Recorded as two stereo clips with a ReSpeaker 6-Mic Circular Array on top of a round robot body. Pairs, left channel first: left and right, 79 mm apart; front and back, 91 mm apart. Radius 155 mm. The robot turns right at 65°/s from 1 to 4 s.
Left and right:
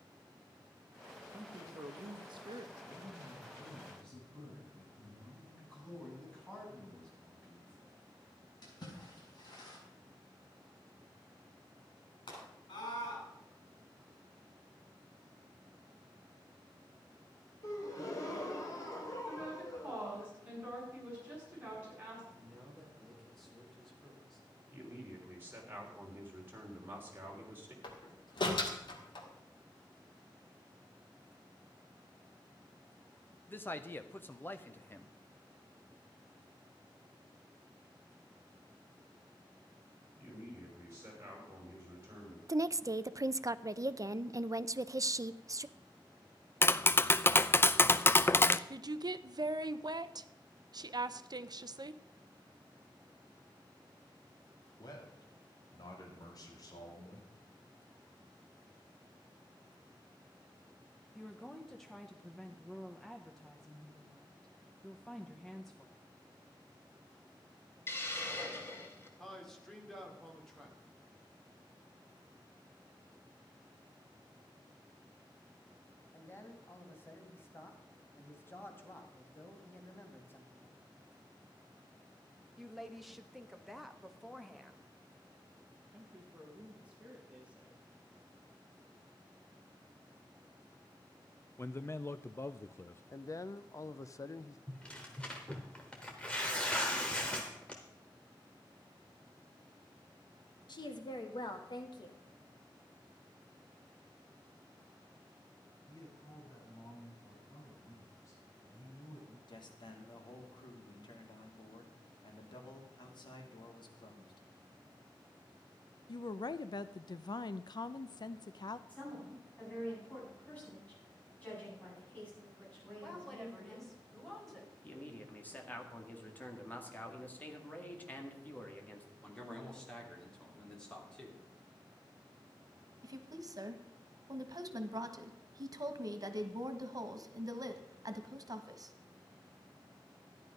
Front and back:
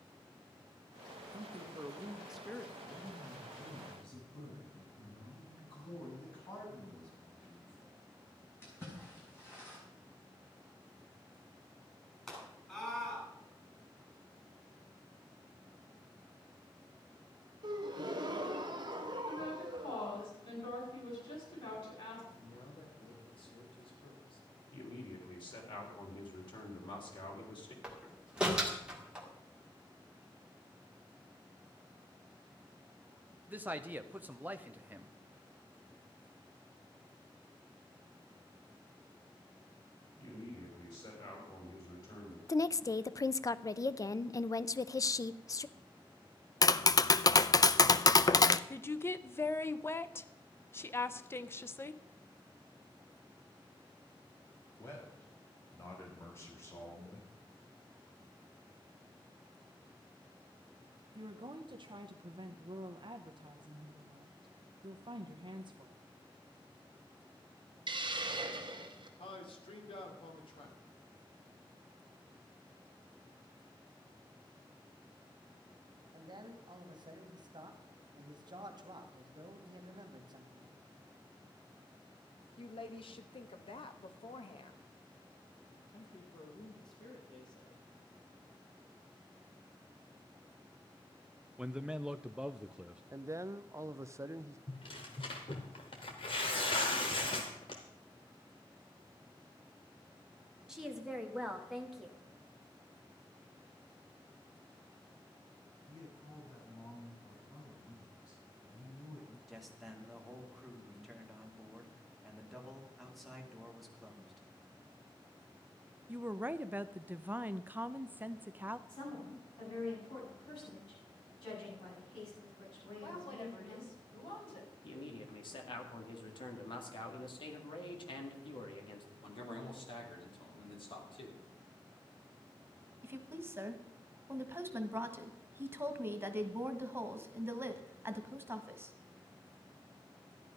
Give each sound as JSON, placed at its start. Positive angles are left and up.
{"t": 1.2, "sound": "a man speaking", "azimuth_deg": -170, "distance_m": 1.2}
{"t": 2.8, "sound": "a man speaking", "azimuth_deg": -60, "distance_m": 7.5}
{"t": 8.6, "sound": "a splash", "azimuth_deg": 65, "distance_m": 5.5}
{"t": 12.3, "sound": "a scream", "azimuth_deg": 80, "distance_m": 6.5}
{"t": 17.6, "sound": "a gasp", "azimuth_deg": 140, "distance_m": 1.4}
{"t": 19.3, "sound": "a woman speaking", "azimuth_deg": -20, "distance_m": 9.0}
{"t": 22.3, "sound": "a man speaking", "azimuth_deg": 5, "distance_m": 4.5}
{"t": 24.7, "sound": "a man speaking", "azimuth_deg": -25, "distance_m": 3.5}
{"t": 27.8, "sound": "a door slam", "azimuth_deg": 100, "distance_m": 2.0}
{"t": 33.5, "sound": "a man speaking", "azimuth_deg": 125, "distance_m": 0.9}
{"t": 40.2, "sound": "a man speaking", "azimuth_deg": -25, "distance_m": 5.0}
{"t": 42.5, "sound": "a woman speaking", "azimuth_deg": -50, "distance_m": 0.6}
{"t": 46.6, "sound": "tapping", "azimuth_deg": 35, "distance_m": 0.6}
{"t": 48.7, "sound": "a woman speaking", "azimuth_deg": -60, "distance_m": 0.7}
{"t": 54.8, "sound": "a man speaking", "azimuth_deg": 60, "distance_m": 2.5}
{"t": 61.1, "sound": "a woman speaking", "azimuth_deg": 175, "distance_m": 1.0}
{"t": 67.9, "sound": "a hiss", "azimuth_deg": 150, "distance_m": 1.5}
{"t": 69.2, "sound": "a man speaking", "azimuth_deg": 5, "distance_m": 2.5}
{"t": 76.1, "sound": "a man speaking", "azimuth_deg": 150, "distance_m": 2.0}
{"t": 82.6, "sound": "a woman speaking", "azimuth_deg": 0, "distance_m": 1.3}
{"t": 85.8, "sound": "a man speaking", "azimuth_deg": -20, "distance_m": 2.0}
{"t": 91.6, "sound": "a man speaking", "azimuth_deg": 105, "distance_m": 0.6}
{"t": 93.1, "sound": "a man speaking", "azimuth_deg": 130, "distance_m": 0.5}
{"t": 94.7, "sound": "tearing paper", "azimuth_deg": 15, "distance_m": 0.7}
{"t": 100.7, "sound": "a woman speaking", "azimuth_deg": 95, "distance_m": 1.9}
{"t": 105.9, "sound": "a man speaking", "azimuth_deg": 45, "distance_m": 6.5}
{"t": 109.5, "sound": "a man speaking", "azimuth_deg": 90, "distance_m": 2.5}
{"t": 116.1, "sound": "a woman speaking", "azimuth_deg": 110, "distance_m": 0.6}
{"t": 118.9, "sound": "a woman speaking", "azimuth_deg": 20, "distance_m": 9.5}
{"t": 123.0, "sound": "a woman speaking", "azimuth_deg": 5, "distance_m": 4.5}
{"t": 124.8, "sound": "a man speaking", "azimuth_deg": 25, "distance_m": 2.0}
{"t": 129.2, "sound": "a man speaking", "azimuth_deg": 15, "distance_m": 3.5}
{"t": 133.0, "sound": "a woman speaking", "azimuth_deg": -120, "distance_m": 1.5}